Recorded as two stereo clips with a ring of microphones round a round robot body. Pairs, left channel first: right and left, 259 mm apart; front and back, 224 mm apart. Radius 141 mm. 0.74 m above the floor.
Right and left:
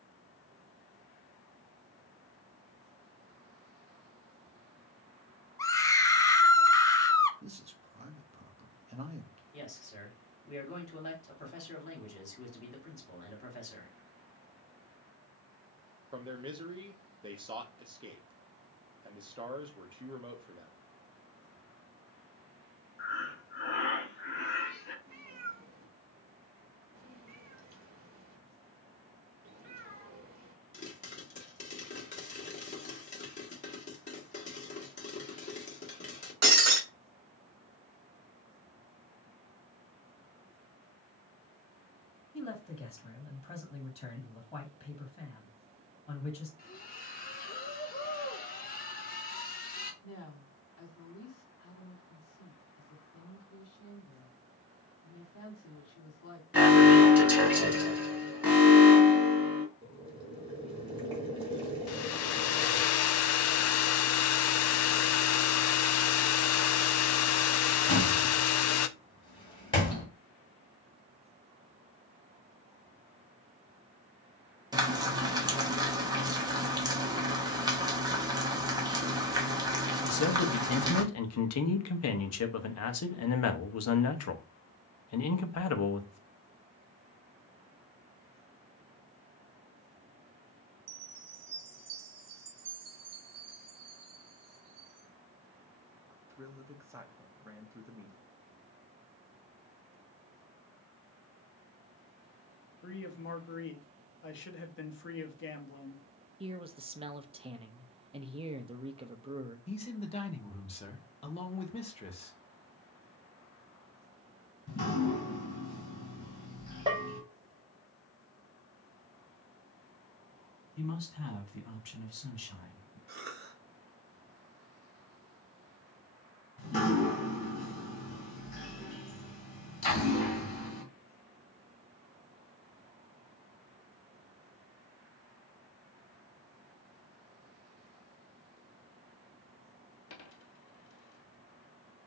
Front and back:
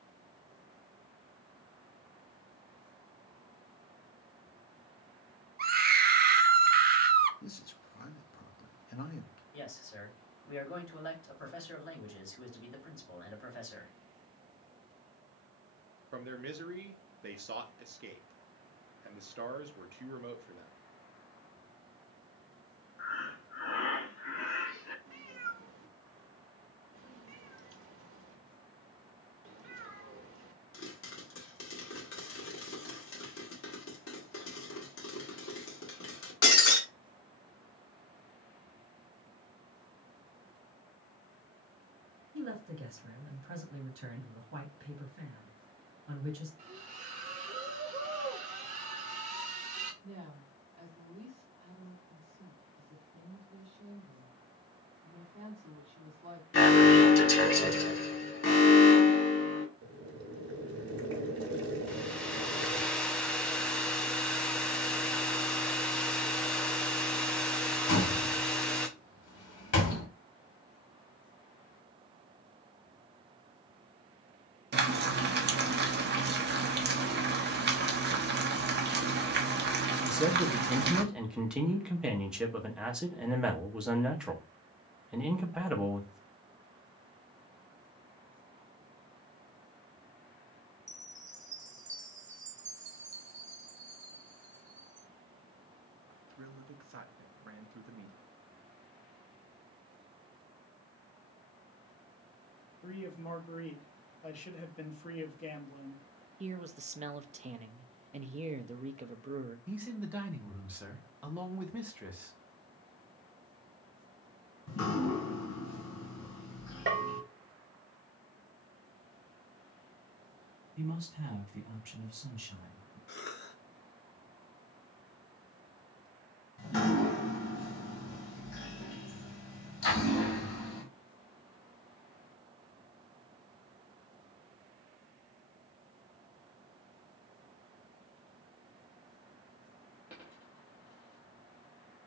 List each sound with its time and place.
5.6 s a scream: 165° right, 0.6 m
7.4 s a man speaking: 30° left, 0.9 m
9.5 s a man speaking: 30° right, 2 m
16.1 s a man speaking: 155° left, 1.0 m
23.0 s breathing: 40° right, 1.0 m
25.1 s a cat meowing: 145° left, 1.1 m
30.7 s a pop: 30° right, 1.5 m
36.4 s breaking glass: 40° left, 2 m
42.3 s a man speaking: 155° right, 1.6 m
46.6 s a splash: 135° right, 1.2 m
50.0 s a woman speaking: 120° right, 2.0 m
56.5 s an alarm: 5° left, 2 m
59.8 s boiling: 160° left, 1.4 m
61.9 s a hair dryer: 85° right, 0.5 m
67.9 s a door slam: 20° right, 2 m
74.7 s frying: 160° left, 1.0 m
80.0 s a man speaking: 95° right, 0.9 m
90.9 s a chime: 120° left, 1.0 m
96.1 s a man speaking: 170° left, 0.9 m
102.8 s a man speaking: 55° right, 1.1 m
106.4 s a man speaking: 145° left, 0.7 m
109.7 s a man speaking: 105° right, 1.1 m
114.7 s dripping: 20° right, 2.5 m
116.9 s a bell: 160° left, 1.3 m
120.8 s a man speaking: 125° right, 2 m
123.1 s a cough: 40° left, 1.2 m
126.6 s dripping: 30° right, 2 m
129.8 s an explosion: 25° right, 2.5 m
140.1 s a dropped coin: 95° right, 1.1 m